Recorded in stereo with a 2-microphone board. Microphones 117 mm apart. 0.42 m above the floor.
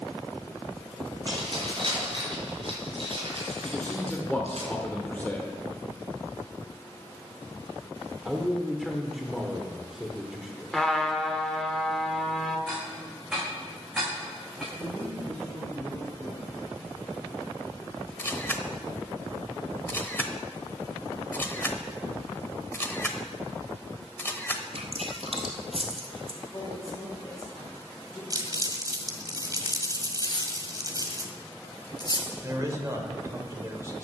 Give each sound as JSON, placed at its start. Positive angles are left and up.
{"t": 1.3, "sound": "keys jangling", "side_deg": -40, "distance_m": 5.0}
{"t": 3.6, "sound": "a man speaking", "side_deg": 15, "distance_m": 1.3}
{"t": 8.2, "sound": "a man speaking", "side_deg": 0, "distance_m": 1.3}
{"t": 10.7, "sound": "a trumpet", "side_deg": 5, "distance_m": 1.1}
{"t": 12.7, "sound": "ticking", "side_deg": -5, "distance_m": 5.0}
{"t": 14.7, "sound": "a man speaking", "side_deg": 5, "distance_m": 4.5}
{"t": 18.2, "sound": "a camera shutter", "side_deg": 20, "distance_m": 0.9}
{"t": 24.8, "sound": "dripping", "side_deg": -65, "distance_m": 1.9}
{"t": 26.5, "sound": "a woman speaking", "side_deg": 35, "distance_m": 3.0}
{"t": 28.3, "sound": "crumpling", "side_deg": -35, "distance_m": 1.8}
{"t": 30.2, "sound": "tearing paper", "side_deg": 40, "distance_m": 2.0}
{"t": 32.4, "sound": "a man speaking", "side_deg": -25, "distance_m": 1.7}